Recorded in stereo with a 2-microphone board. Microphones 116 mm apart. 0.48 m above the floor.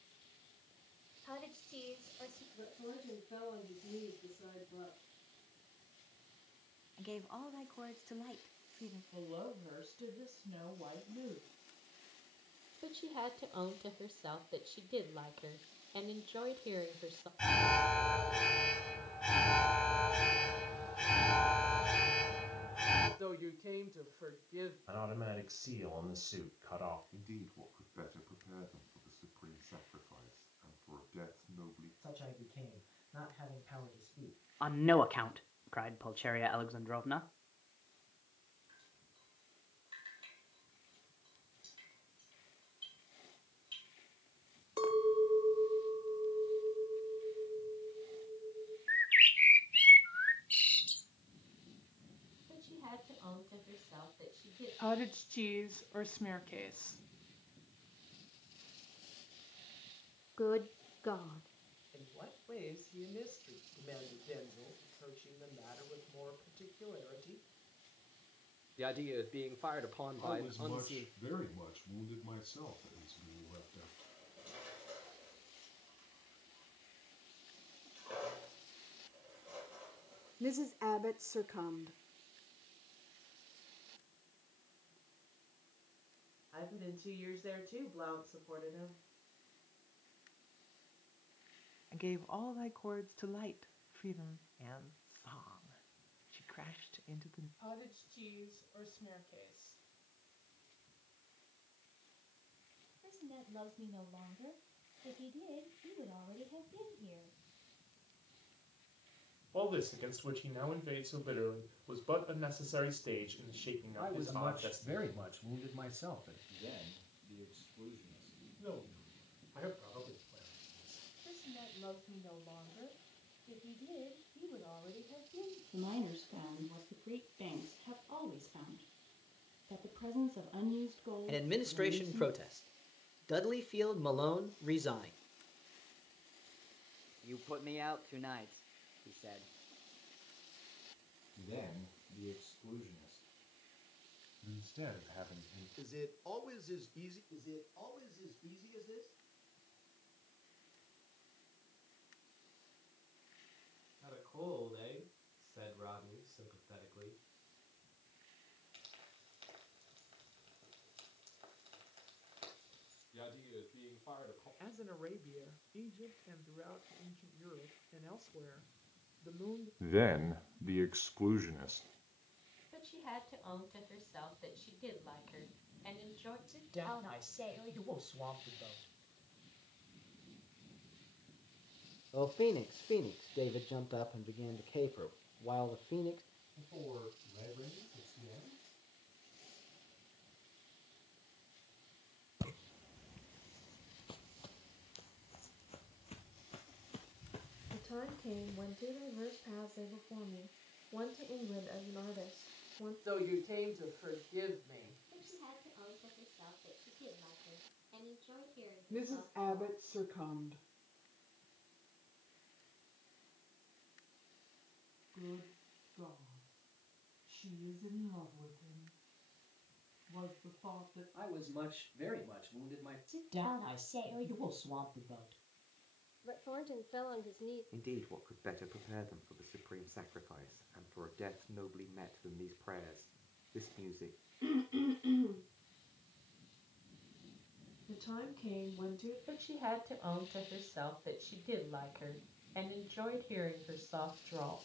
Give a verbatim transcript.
Cottage cheese or s- But Thornton fell on his knees beside Buck. And gave all thy cords to light, Frida. Below her stood the snow-white moon. But she had to own to herself that she did like her, and enjoyed hearing her song. Though you came to forgive... An automatic seal on the suit cut off. Indeed, what could better prepare them for the supreme sacrifice, and for a death nobly... Such I became, not having power to speak. On no account, cried Pulcheria Alexandrovna. But she had to own to herself that she did... Cottage cheese or smearcase? Good God. In what way is he a mystery? Demanded Denzil, approaching the matter with more particularity. The idea of being fired upon by an unseen... I was much, very much wounded myself at his being left out. Missus Abbott succumbed. I haven't been two years there too, Blount supported him. And gave all thy cords to light, freedom, and song. She crashed into the... Cottage cheese or smearcase? Miss Ned loves me no longer. If he did, he would already have been here. All this against which he now inveighs so bitterly was but a necessary stage in the shaping of I his odd destiny. I was very much wounded myself at then the exclusionist. No, no, I have brought other plans. Miss Ned loves me no longer. If he did, he would already have been. The miners found what the Great Banks have always found. That the presence of unused gold... An administration protest. Dudley Field Malone resign. You put me out two nights, he said. Then the exclusionist. Instead of having him... Is it always as easy? Is it always as easy as this? Had a cold, eh? Said Rodney sympathetically. The idea of being fired upon... As in Arabia, Egypt, and throughout ancient Europe, and elsewhere, the moon... Then the exclusionist. But she had to own to herself that she did like her, and enjoyed... Sit down, I say, or you will swamp the boat. Oh, Phoenix, Phoenix, David jumped up and began to caper, while the Phoenix... For red rings at Siena? The time came when two diverse paths lay before me, one to England as an artist, one... So you came to forgive me. But she had to own to herself that she did like her, and enjoyed hearing herself... Missus Abbott succumbed. Good God. She is in love with him. Was the thought that... I was much, very much wounded my... Sit down, I say, or you will swamp the boat. But Thornton fell on his knees. Indeed, what could better prepare them for the supreme sacrifice, and for a death nobly met than these prayers, this music? The time came when two... But she had to own to herself that she did like her, and enjoyed hearing her soft drawl.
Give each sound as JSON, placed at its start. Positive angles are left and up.
{"t": 1.2, "sound": "a woman speaking", "side_deg": 10, "distance_m": 2.5}
{"t": 2.5, "sound": "a woman speaking", "side_deg": 60, "distance_m": 6.5}
{"t": 7.0, "sound": "a woman speaking", "side_deg": 5, "distance_m": 1.0}
{"t": 9.1, "sound": "a woman speaking", "side_deg": -75, "distance_m": 3.0}
{"t": 12.8, "sound": "a woman speaking", "side_deg": -50, "distance_m": 1.4}
{"t": 17.4, "sound": "an alarm", "side_deg": 5, "distance_m": 2.5}
{"t": 23.2, "sound": "a woman speaking", "side_deg": -35, "distance_m": 1.6}
{"t": 24.9, "sound": "a man speaking", "side_deg": -30, "distance_m": 3.0}
{"t": 27.1, "sound": "a man speaking", "side_deg": -25, "distance_m": 3.5}
{"t": 32.0, "sound": "a man speaking", "side_deg": -10, "distance_m": 8.0}
{"t": 34.6, "sound": "a man speaking", "side_deg": 15, "distance_m": 0.8}
{"t": 38.7, "sound": "dripping", "side_deg": -50, "distance_m": 5.5}
{"t": 44.8, "sound": "a clink", "side_deg": -60, "distance_m": 0.8}
{"t": 48.9, "sound": "a bird", "side_deg": 15, "distance_m": 0.6}
{"t": 52.5, "sound": "a woman speaking", "side_deg": -35, "distance_m": 5.0}
{"t": 54.8, "sound": "a woman speaking", "side_deg": 10, "distance_m": 0.9}
{"t": 60.4, "sound": "a woman speaking", "side_deg": 20, "distance_m": 0.9}
{"t": 61.9, "sound": "a woman speaking", "side_deg": 10, "distance_m": 3.0}
{"t": 68.8, "sound": "a man speaking", "side_deg": -15, "distance_m": 1.1}
{"t": 70.2, "sound": "a man speaking", "side_deg": 55, "distance_m": 3.5}
{"t": 74.0, "sound": "cutlery clinking", "side_deg": -10, "distance_m": 8.0}
{"t": 80.4, "sound": "a woman speaking", "side_deg": -25, "distance_m": 1.0}
{"t": 86.5, "sound": "a woman speaking", "side_deg": -20, "distance_m": 5.5}
{"t": 91.9, "sound": "a woman speaking", "side_deg": 15, "distance_m": 0.7}
{"t": 97.6, "sound": "a woman speaking", "side_deg": 50, "distance_m": 2.5}
{"t": 103.0, "sound": "a woman speaking", "side_deg": -75, "distance_m": 2.5}
{"t": 109.5, "sound": "a man speaking", "side_deg": -55, "distance_m": 2.0}
{"t": 114.0, "sound": "a man speaking", "side_deg": -25, "distance_m": 2.0}
{"t": 116.5, "sound": "a man speaking", "side_deg": -75, "distance_m": 4.5}
{"t": 118.6, "sound": "a man speaking", "side_deg": -20, "distance_m": 8.0}
{"t": 121.2, "sound": "a woman speaking", "side_deg": 25, "distance_m": 3.0}
{"t": 125.7, "sound": "a woman speaking", "side_deg": -75, "distance_m": 4.0}
{"t": 131.3, "sound": "a man speaking", "side_deg": 0, "distance_m": 1.3}
{"t": 137.2, "sound": "a man speaking", "side_deg": -15, "distance_m": 0.8}
{"t": 141.4, "sound": "a man speaking", "side_deg": 65, "distance_m": 4.0}
{"t": 144.4, "sound": "a man speaking", "side_deg": -55, "distance_m": 2.5}
{"t": 145.8, "sound": "a man speaking", "side_deg": 5, "distance_m": 1.5}
{"t": 147.3, "sound": "a man speaking", "side_deg": 40, "distance_m": 5.5}
{"t": 154.0, "sound": "a man speaking", "side_deg": -35, "distance_m": 4.5}
{"t": 158.7, "sound": "frying", "side_deg": -65, "distance_m": 3.0}
{"t": 163.1, "sound": "a man speaking", "side_deg": 50, "distance_m": 4.0}
{"t": 164.6, "sound": "a woman speaking", "side_deg": 0, "distance_m": 1.6}
{"t": 169.8, "sound": "a man speaking", "side_deg": -25, "distance_m": 0.8}
{"t": 172.7, "sound": "a woman speaking", "side_deg": 10, "distance_m": 4.0}
{"t": 176.5, "sound": "a woman speaking", "side_deg": -5, "distance_m": 2.5}
{"t": 182.1, "sound": "a man speaking", "side_deg": 50, "distance_m": 1.1}
{"t": 186.6, "sound": "a man speaking", "side_deg": -75, "distance_m": 5.5}
{"t": 192.4, "sound": "footsteps", "side_deg": -30, "distance_m": 0.6}
{"t": 197.7, "sound": "a woman speaking", "side_deg": 5, "distance_m": 1.8}
{"t": 203.1, "sound": "a woman speaking", "side_deg": -35, "distance_m": 3.0}
{"t": 205.1, "sound": "a woman speaking", "side_deg": -55, "distance_m": 4.5}
{"t": 208.9, "sound": "a woman speaking", "side_deg": -15, "distance_m": 2.5}
{"t": 215.1, "sound": "a woman speaking", "side_deg": -60, "distance_m": 3.0}
{"t": 221.1, "sound": "a man speaking", "side_deg": -15, "distance_m": 8.0}
{"t": 223.1, "sound": "a woman speaking", "side_deg": -70, "distance_m": 3.0}
{"t": 226.2, "sound": "a woman speaking", "side_deg": 50, "distance_m": 1.1}
{"t": 227.7, "sound": "a man speaking", "side_deg": -20, "distance_m": 1.2}
{"t": 234.4, "sound": "throat clearing", "side_deg": -30, "distance_m": 6.0}
{"t": 237.9, "sound": "a woman speaking", "side_deg": 45, "distance_m": 6.0}
{"t": 239.3, "sound": "a woman speaking", "side_deg": -25, "distance_m": 3.0}